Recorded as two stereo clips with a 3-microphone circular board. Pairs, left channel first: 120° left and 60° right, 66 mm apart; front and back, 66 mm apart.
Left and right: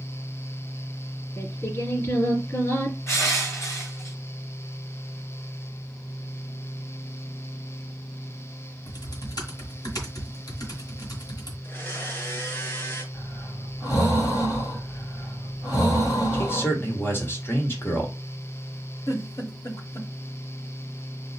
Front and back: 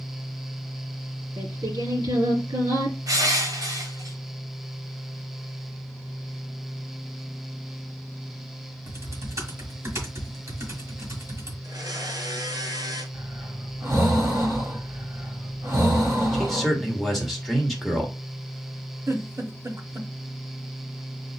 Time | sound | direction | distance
1.4 | singing | 170° left | 2.5 m
3.1 | crushing | 165° left | 1.7 m
8.9 | typing on a keyboard | 135° left | 1.6 m
11.6 | a blender | straight behind | 1.9 m
13.1 | breathing | 135° left | 2.0 m
16.3 | a man speaking | 85° left | 1.5 m
19.1 | a giggle | 145° left | 0.8 m